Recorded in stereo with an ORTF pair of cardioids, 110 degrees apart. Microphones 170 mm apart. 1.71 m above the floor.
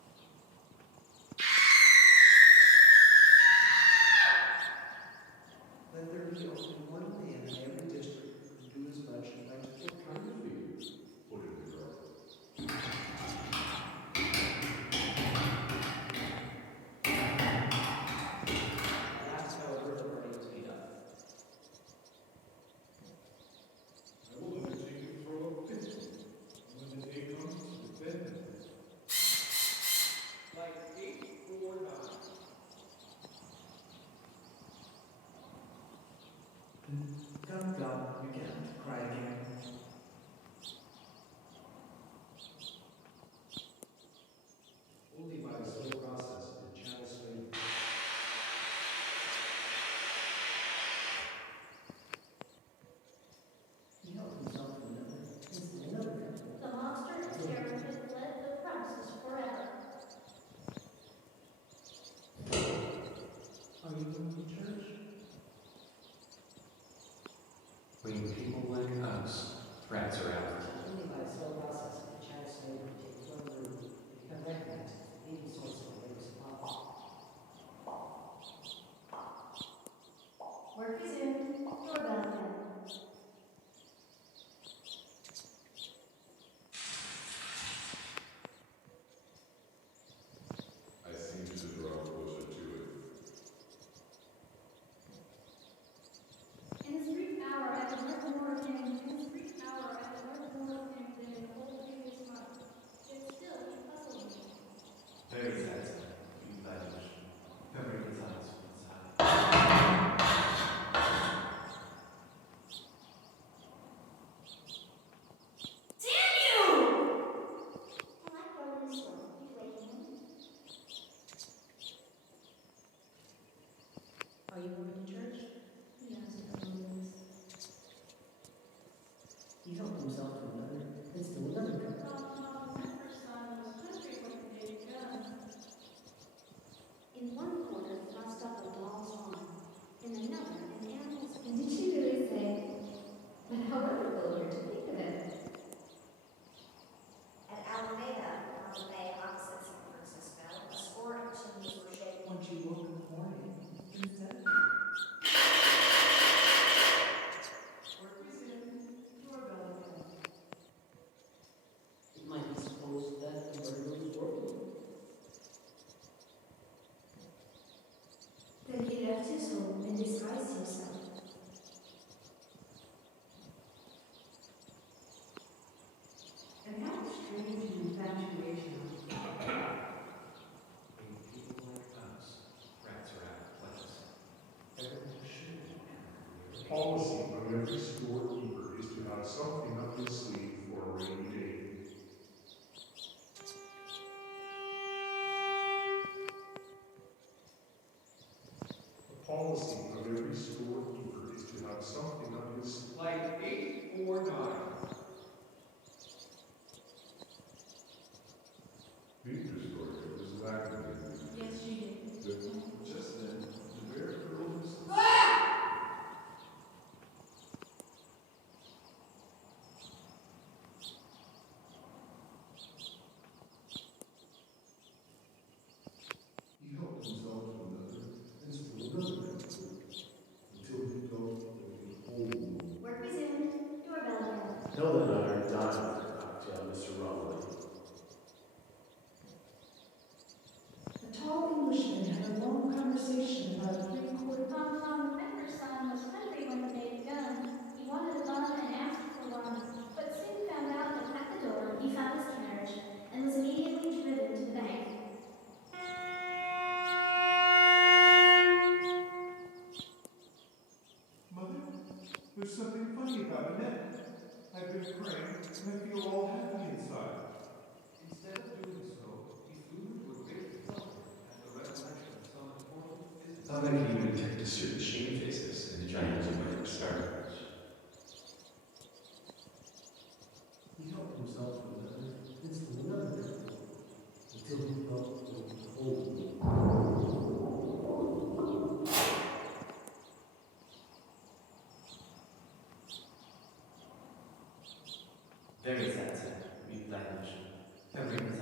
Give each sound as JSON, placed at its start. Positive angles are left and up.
{"t": 1.4, "sound": "a scream", "azimuth_deg": -45, "distance_m": 0.7}
{"t": 5.9, "sound": "a woman speaking", "azimuth_deg": 60, "distance_m": 0.7}
{"t": 9.8, "sound": "a man speaking", "azimuth_deg": 35, "distance_m": 1.4}
{"t": 12.6, "sound": "typing on a keyboard", "azimuth_deg": 50, "distance_m": 0.7}
{"t": 19.1, "sound": "a man speaking", "azimuth_deg": 65, "distance_m": 0.6}
{"t": 24.2, "sound": "a man speaking", "azimuth_deg": 55, "distance_m": 0.9}
{"t": 29.1, "sound": "a drill", "azimuth_deg": 50, "distance_m": 1.1}
{"t": 30.5, "sound": "a woman speaking", "azimuth_deg": 40, "distance_m": 0.8}
{"t": 36.9, "sound": "a man speaking", "azimuth_deg": 25, "distance_m": 0.6}
{"t": 45.1, "sound": "a man speaking", "azimuth_deg": 50, "distance_m": 1.2}
{"t": 47.5, "sound": "a hiss", "azimuth_deg": -5, "distance_m": 0.7}
{"t": 54.0, "sound": "a man speaking", "azimuth_deg": 25, "distance_m": 1.0}
{"t": 56.6, "sound": "a woman speaking", "azimuth_deg": 35, "distance_m": 1.0}
{"t": 62.4, "sound": "scissors", "azimuth_deg": 45, "distance_m": 1.1}
{"t": 63.8, "sound": "a woman speaking", "azimuth_deg": -25, "distance_m": 0.7}
{"t": 68.0, "sound": "a man speaking", "azimuth_deg": 25, "distance_m": 0.7}
{"t": 70.8, "sound": "a man speaking", "azimuth_deg": 35, "distance_m": 1.4}
{"t": 76.6, "sound": "a pop", "azimuth_deg": 30, "distance_m": 0.9}
{"t": 80.8, "sound": "a woman speaking", "azimuth_deg": 30, "distance_m": 1.0}
{"t": 86.7, "sound": "crumpling", "azimuth_deg": 5, "distance_m": 0.9}
{"t": 91.0, "sound": "a man speaking", "azimuth_deg": -60, "distance_m": 0.8}
{"t": 96.8, "sound": "a woman speaking", "azimuth_deg": 40, "distance_m": 1.5}
{"t": 99.0, "sound": "a woman speaking", "azimuth_deg": -50, "distance_m": 0.6}
{"t": 105.2, "sound": "a man speaking", "azimuth_deg": 35, "distance_m": 1.3}
{"t": 109.2, "sound": "writing", "azimuth_deg": 35, "distance_m": 0.6}
{"t": 116.0, "sound": "a shout", "azimuth_deg": 45, "distance_m": 1.5}
{"t": 118.2, "sound": "a woman speaking", "azimuth_deg": -10, "distance_m": 0.6}
{"t": 124.5, "sound": "a woman speaking", "azimuth_deg": 5, "distance_m": 0.6}
{"t": 129.7, "sound": "a man speaking", "azimuth_deg": 40, "distance_m": 0.6}
{"t": 132.0, "sound": "a woman speaking", "azimuth_deg": -65, "distance_m": 0.9}
{"t": 137.1, "sound": "a woman speaking", "azimuth_deg": -5, "distance_m": 0.5}
{"t": 141.4, "sound": "a woman speaking", "azimuth_deg": 25, "distance_m": 0.8}
{"t": 147.5, "sound": "a woman speaking", "azimuth_deg": 35, "distance_m": 0.9}
{"t": 152.2, "sound": "a woman speaking", "azimuth_deg": -30, "distance_m": 0.7}
{"t": 154.5, "sound": "a camera shutter", "azimuth_deg": 60, "distance_m": 1.0}
{"t": 157.9, "sound": "a woman speaking", "azimuth_deg": 60, "distance_m": 1.4}
{"t": 162.2, "sound": "a woman speaking", "azimuth_deg": 30, "distance_m": 0.6}
{"t": 168.7, "sound": "a woman speaking", "azimuth_deg": 70, "distance_m": 1.1}
{"t": 176.6, "sound": "a woman speaking", "azimuth_deg": 65, "distance_m": 1.2}
{"t": 179.1, "sound": "a cough", "azimuth_deg": -70, "distance_m": 0.5}
{"t": 181.0, "sound": "a man speaking", "azimuth_deg": 45, "distance_m": 0.8}
{"t": 186.5, "sound": "a man speaking", "azimuth_deg": 55, "distance_m": 0.8}
{"t": 193.4, "sound": "a violin", "azimuth_deg": 50, "distance_m": 1.2}
{"t": 199.1, "sound": "a man speaking", "azimuth_deg": 60, "distance_m": 0.7}
{"t": 202.9, "sound": "a woman speaking", "azimuth_deg": 50, "distance_m": 1.2}
{"t": 209.2, "sound": "a man speaking", "azimuth_deg": 55, "distance_m": 1.4}
{"t": 211.3, "sound": "a woman speaking", "azimuth_deg": 10, "distance_m": 0.9}
{"t": 212.7, "sound": "a man speaking", "azimuth_deg": 40, "distance_m": 1.6}
{"t": 214.9, "sound": "a scream", "azimuth_deg": 30, "distance_m": 1.2}
{"t": 226.6, "sound": "a man speaking", "azimuth_deg": 40, "distance_m": 1.1}
{"t": 232.8, "sound": "a woman speaking", "azimuth_deg": 65, "distance_m": 1.4}
{"t": 234.8, "sound": "a man speaking", "azimuth_deg": 15, "distance_m": 0.6}
{"t": 241.0, "sound": "a woman speaking", "azimuth_deg": 50, "distance_m": 1.3}
{"t": 244.5, "sound": "a woman speaking", "azimuth_deg": 5, "distance_m": 0.8}
{"t": 251.1, "sound": "a woman speaking", "azimuth_deg": 65, "distance_m": 0.9}
{"t": 255.7, "sound": "a violin", "azimuth_deg": -45, "distance_m": 0.5}
{"t": 261.3, "sound": "a man speaking", "azimuth_deg": 20, "distance_m": 1.0}
{"t": 268.0, "sound": "a man speaking", "azimuth_deg": 60, "distance_m": 1.2}
{"t": 273.5, "sound": "a man speaking", "azimuth_deg": 30, "distance_m": 0.9}
{"t": 275.9, "sound": "a man speaking", "azimuth_deg": 70, "distance_m": 0.6}
{"t": 280.8, "sound": "a man speaking", "azimuth_deg": 35, "distance_m": 1.3}
{"t": 286.4, "sound": "a splash", "azimuth_deg": -10, "distance_m": 0.7}
{"t": 288.9, "sound": "chopping", "azimuth_deg": -30, "distance_m": 0.7}
{"t": 295.6, "sound": "a man speaking", "azimuth_deg": 30, "distance_m": 1.0}